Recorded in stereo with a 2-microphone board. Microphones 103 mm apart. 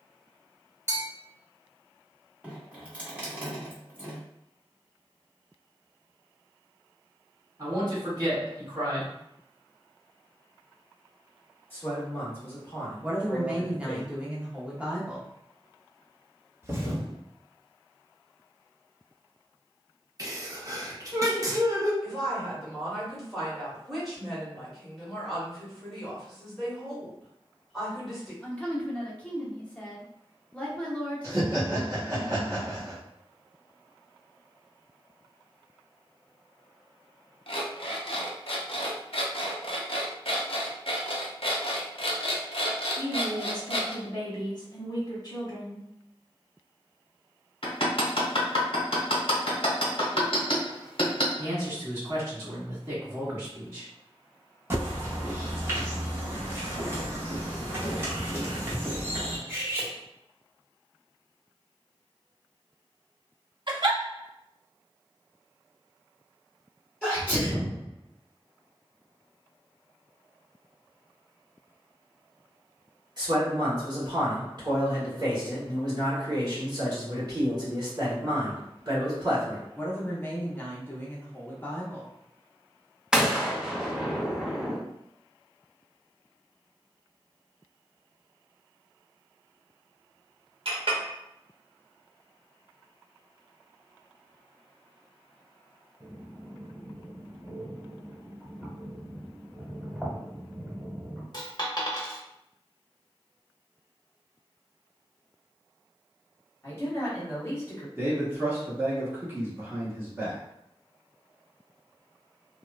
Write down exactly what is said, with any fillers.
I want to forget, he cried. The sweat of months was upon him. What are the remaining nine doing in the Holy Bible? If I had them on, I could find out which men in my kingdom are unfit for the offices they hold. I could distinguish. I'm coming to another kingdom, he said. Like my lord. Usually respected babies and weaker children. The answers to his questions were in the thick, vulgar speech. Sweat of months was upon it, toil had defaced it, and it was not a creation such as would appeal to the aesthetic mind, but it was plethora. What are the remaining nine doing in the Holy Bible? I do not in the least agree. David thrust a bag of cookies behind his back.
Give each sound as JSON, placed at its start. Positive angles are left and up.
{"t": 0.9, "sound": "a bell", "side_deg": -25, "distance_m": 1.4}
{"t": 2.4, "sound": "dripping", "side_deg": -15, "distance_m": 1.4}
{"t": 7.6, "sound": "a man speaking", "side_deg": -45, "distance_m": 1.7}
{"t": 11.7, "sound": "a man speaking", "side_deg": 20, "distance_m": 1.0}
{"t": 13.0, "sound": "a woman speaking", "side_deg": -10, "distance_m": 0.6}
{"t": 16.6, "sound": "a thud", "side_deg": -25, "distance_m": 0.9}
{"t": 20.2, "sound": "a sneeze", "side_deg": -35, "distance_m": 0.8}
{"t": 22.0, "sound": "a woman speaking", "side_deg": 0, "distance_m": 1.5}
{"t": 28.4, "sound": "a woman speaking", "side_deg": 10, "distance_m": 0.8}
{"t": 31.2, "sound": "laughter", "side_deg": -30, "distance_m": 1.1}
{"t": 37.5, "sound": "an alarm clock", "side_deg": 65, "distance_m": 0.6}
{"t": 43.0, "sound": "a woman speaking", "side_deg": 40, "distance_m": 1.0}
{"t": 47.6, "sound": "hammering", "side_deg": 65, "distance_m": 0.9}
{"t": 51.4, "sound": "a man speaking", "side_deg": -25, "distance_m": 1.3}
{"t": 54.7, "sound": "a bird", "side_deg": -25, "distance_m": 0.8}
{"t": 59.5, "sound": "cutlery clinking", "side_deg": -25, "distance_m": 0.7}
{"t": 63.7, "sound": "a giggle", "side_deg": -50, "distance_m": 0.5}
{"t": 67.0, "sound": "a sneeze", "side_deg": 5, "distance_m": 1.1}
{"t": 73.2, "sound": "a man speaking", "side_deg": -45, "distance_m": 1.7}
{"t": 79.8, "sound": "a woman speaking", "side_deg": 20, "distance_m": 0.7}
{"t": 83.1, "sound": "a gunshot", "side_deg": -10, "distance_m": 0.6}
{"t": 90.7, "sound": "a clink", "side_deg": -70, "distance_m": 0.7}
{"t": 96.0, "sound": "breathing", "side_deg": -5, "distance_m": 1.0}
{"t": 101.3, "sound": "a dropped coin", "side_deg": 45, "distance_m": 0.7}
{"t": 106.6, "sound": "a man speaking", "side_deg": 25, "distance_m": 1.2}
{"t": 108.0, "sound": "a man speaking", "side_deg": -20, "distance_m": 1.1}